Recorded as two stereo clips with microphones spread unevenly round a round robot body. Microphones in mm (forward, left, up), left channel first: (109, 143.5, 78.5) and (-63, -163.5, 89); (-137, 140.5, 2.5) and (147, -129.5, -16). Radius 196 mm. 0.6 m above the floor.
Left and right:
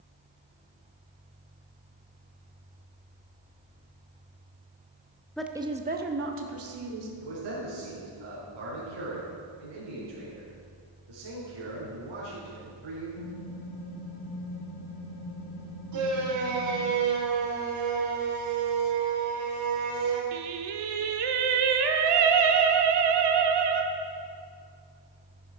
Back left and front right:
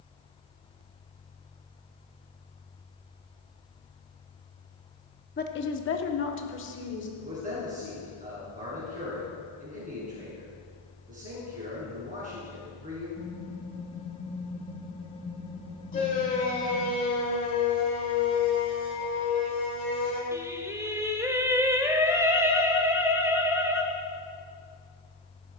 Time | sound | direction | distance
5.4 | a woman speaking | 140° left | 1.1 m
7.2 | a man speaking | 115° right | 5.5 m
13.2 | typing on a keyboard | 60° left | 2 m
15.9 | a shout | 155° right | 3 m
20.3 | singing | 125° right | 1.2 m